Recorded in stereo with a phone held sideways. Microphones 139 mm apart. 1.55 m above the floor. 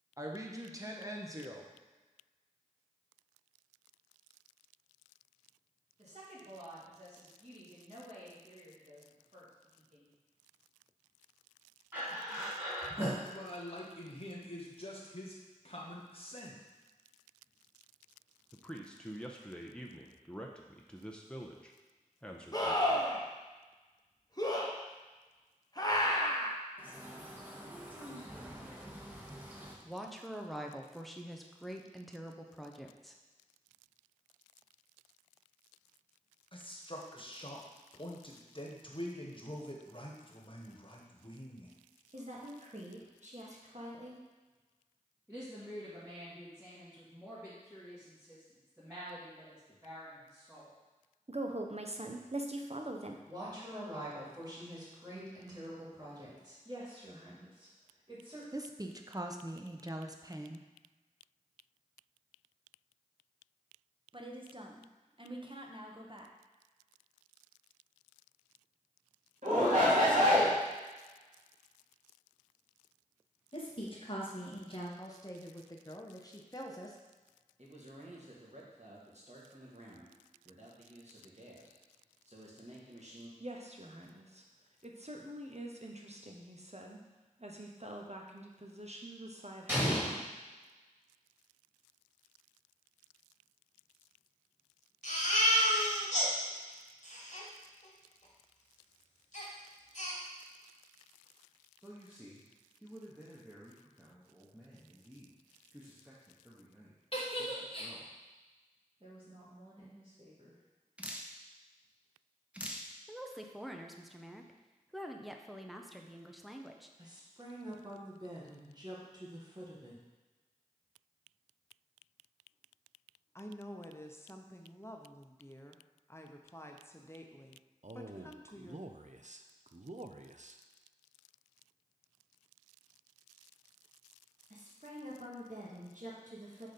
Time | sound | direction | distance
0.2 | a woman speaking | 25° right (ahead or behind) | 0.9 m
6.0 | a woman speaking | 50° right (ahead or behind) | 2.5 m
11.9 | breathing | 20° right (ahead or behind) | 3 m
13.2 | a man speaking | 45° left (ahead or behind) | 1.0 m
18.5 | a man speaking | 5° left (ahead or behind) | 0.6 m
22.5 | a scream | 30° left (ahead or behind) | 1.2 m
26.8 | a bird | 15° right (ahead or behind) | 1.0 m
29.9 | a woman speaking | centre (ahead or behind) | 0.7 m
36.5 | a man speaking | 40° left (ahead or behind) | 1.1 m
42.1 | a woman speaking | 55° right (ahead or behind) | 1.5 m
45.3 | a woman speaking | 10° right (ahead or behind) | 2 m
51.3 | a woman speaking | 50° right (ahead or behind) | 0.7 m
53.3 | a woman speaking | 30° right (ahead or behind) | 2.5 m
56.6 | a woman speaking | 35° right (ahead or behind) | 2.5 m
58.5 | a woman speaking | 25° right (ahead or behind) | 0.6 m
64.1 | a woman speaking | 35° right (ahead or behind) | 0.9 m
69.4 | a shout | 75° right (ahead or behind) | 1.9 m
73.5 | a woman speaking | 40° left (ahead or behind) | 1.6 m
75.0 | a woman speaking | 25° left (ahead or behind) | 0.7 m
77.6 | a man speaking | 55° right (ahead or behind) | 1.7 m
83.4 | a woman speaking | 50° right (ahead or behind) | 0.9 m
89.7 | an explosion | 15° right (ahead or behind) | 2 m
95.0 | a baby crying | 60° left (ahead or behind) | 1.7 m
101.8 | a man speaking | 10° right (ahead or behind) | 1.0 m
107.1 | a giggle | 45° left (ahead or behind) | 1.2 m
109.0 | a woman speaking | 40° right (ahead or behind) | 1.4 m
111.0 | dripping | 10° right (ahead or behind) | 0.7 m
113.1 | a woman speaking | centre (ahead or behind) | 0.6 m
117.0 | a woman speaking | 30° right (ahead or behind) | 1.6 m
123.3 | a woman speaking | 20° left (ahead or behind) | 0.7 m
127.8 | a man speaking | 60° right (ahead or behind) | 0.5 m
134.5 | a woman speaking | 65° right (ahead or behind) | 1.4 m